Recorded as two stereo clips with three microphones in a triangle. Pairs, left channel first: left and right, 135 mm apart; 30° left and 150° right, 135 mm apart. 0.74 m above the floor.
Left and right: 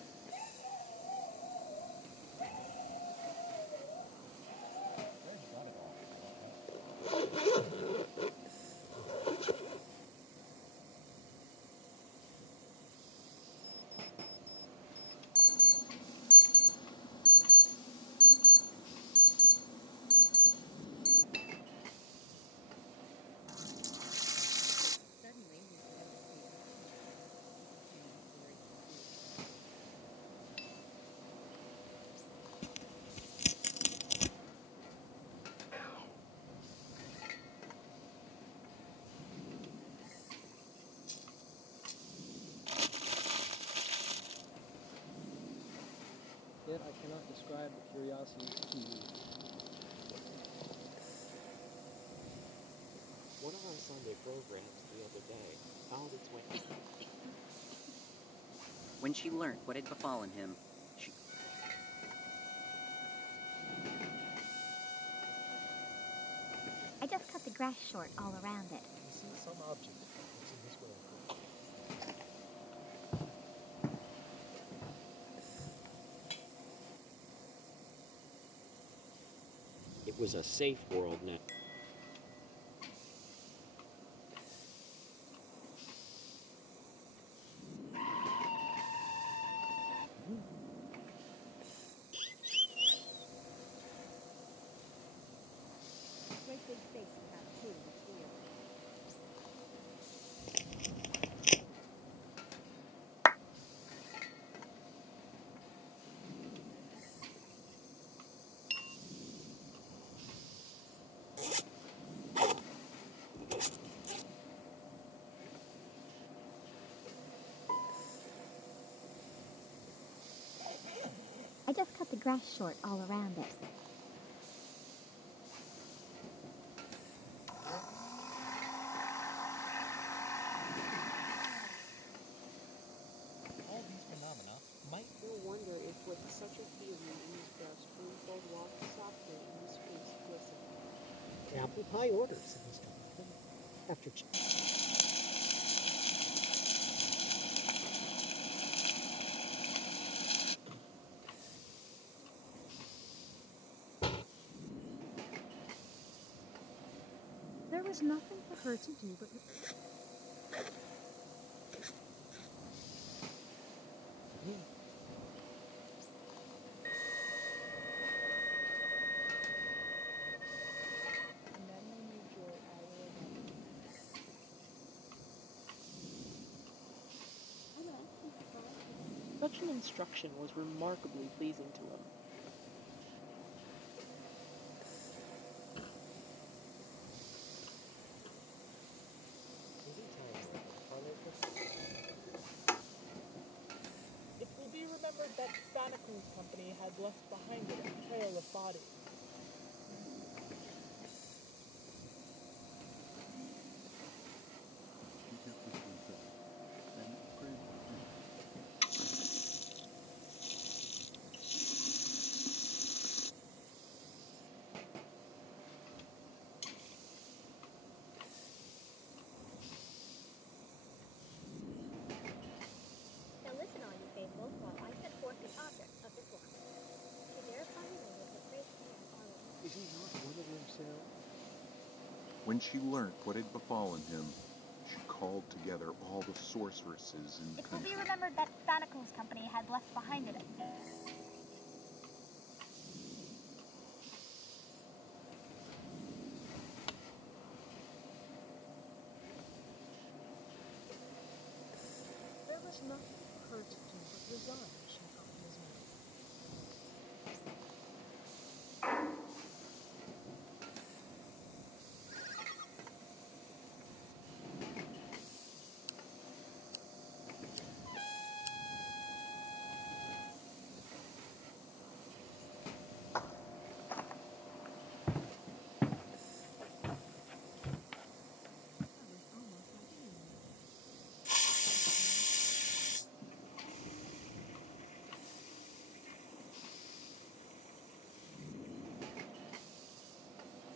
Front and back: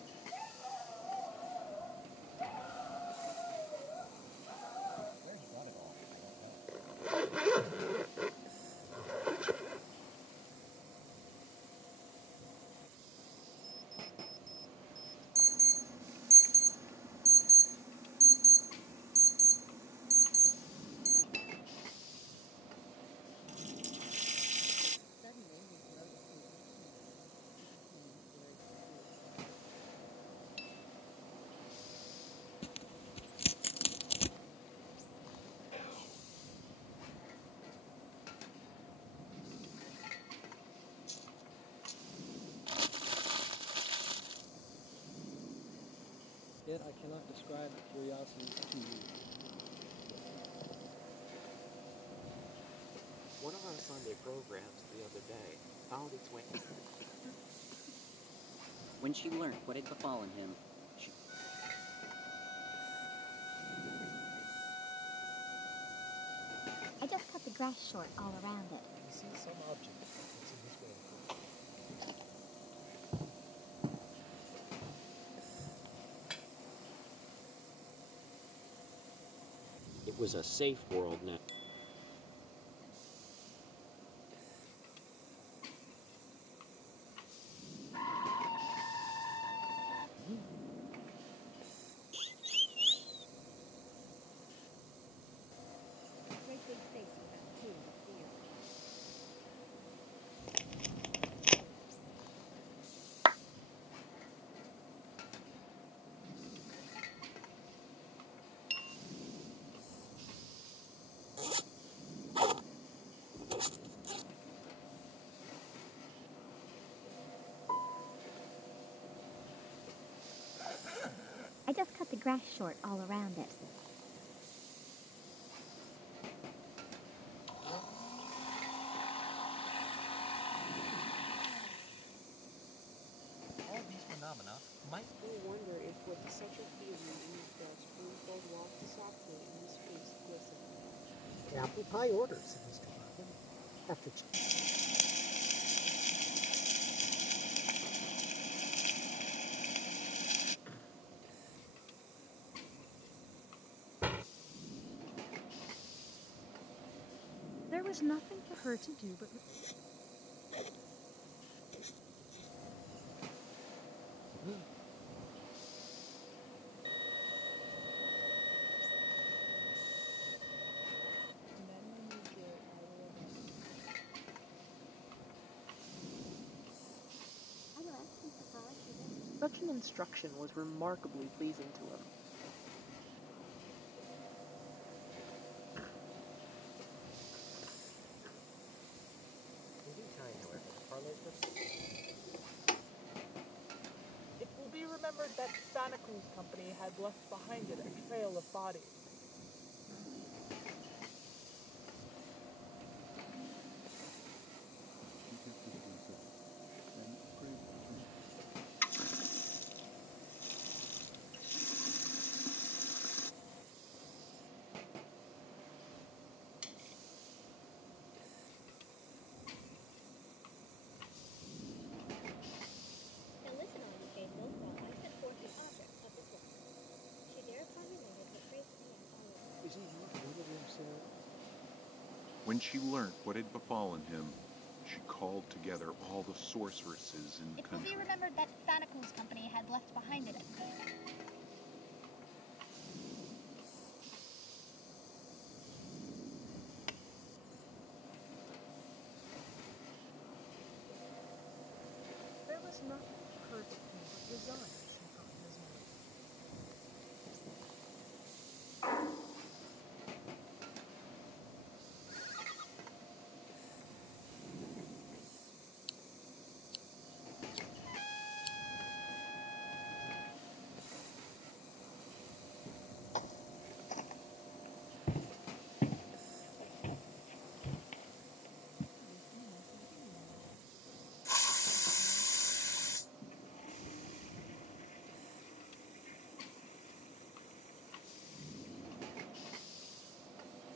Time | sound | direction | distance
0.3 | a dog barking | 115° left | ?
5.2 | a man speaking | 125° right | ?
6.7 | a zipper | 130° left | ?
13.6 | an alarm clock | 160° right | ?
15.3 | an alarm | 145° left | ?
21.3 | a bell | 170° right | ?
23.5 | a running tap | 155° right | ?
25.1 | a woman speaking | 90° left | ?
30.6 | a bell | 170° left | ?
32.6 | tearing paper | 65° left | ?
35.7 | whispering | 20° left | ?
41.1 | a dropped coin | 70° left | ?
42.7 | crumpling | 115° right | ?
46.7 | a man speaking | 50° left | ?
48.4 | frying | 35° left | ?
53.4 | a woman speaking | 65° right | ?
56.5 | a cough | 40° right | ?
59.0 | a man speaking | 175° left | ?
61.3 | a violin | 90° left | ?
67.0 | a woman speaking | 25° left | ?
69.0 | a man speaking | 140° right | ?
71.3 | footsteps | 60° right | ?
76.2 | dripping | 125° left | ?
80.1 | a man speaking | 105° right | ?
81.5 | a clink | 165° left | ?
87.9 | a scream | 80° left | ?
90.2 | breathing | 135° right | ?
92.1 | a siren | 110° right | ?
96.5 | a woman speaking | 165° right | ?
100.4 | tape being pulled | 110° left | ?
103.2 | a clap | 160° left | ?
108.7 | a bell | 120° right | ?
111.4 | a zipper | 110° right | ?
113.3 | a splash | 130° left | ?
117.7 | a piano | 80° left | ?
120.2 | a zipper | 60° right | ?
121.7 | a woman speaking | 140° left | ?
127.5 | a blender | 35° left | ?
133.7 | a man speaking | 120° left | ?
135.2 | a woman speaking | 130° right | ?
141.5 | a man speaking | 90° left | ?
144.3 | frying | 50° left | ?
150.7 | a gunshot | 45° right | ?
154.0 | a door slam | 135° left | ?
157.7 | a woman speaking | 60° right | ?
159.5 | a zipper | 5° right | ?
164.3 | breathing | 100° right | ?
166.8 | a violin | 160° left | ?
171.5 | a woman speaking | 165° right | ?
177.8 | a woman speaking | 105° left | ?
179.4 | a woman speaking | 85° right | ?
185.8 | a sliding door | 140° left | ?
189.8 | a man speaking | 105° left | ?
191.4 | a clunk | 20° left | ?
194.4 | a woman speaking | 70° right | ?
199.8 | dripping | 85° right | ?
205.0 | a man speaking | 150° right | ?
208.8 | a running tap | 100° left | ?
216.6 | frying | 130° left | ?
223.4 | a woman speaking | 15° left | ?
229.6 | a man speaking | 170° left | ?
232.4 | a man speaking | 130° left | ?
237.6 | a woman speaking | 15° left | ?
240.6 | a guitar | 170° right | ?
246.9 | tapping | 45° left | ?
252.5 | a woman speaking | 145° left | ?
258.8 | a clunk | 20° left | ?
262.1 | a ringtone | 70° left | ?
265.9 | scissors | 20° right | ?
267.9 | a trumpet | 45° left | ?
273.1 | footsteps | 20° left | ?
279.0 | a woman speaking | 20° left | ?
281.2 | a hiss | 95° left | ?
283.2 | a toilet flushing | 60° left | ?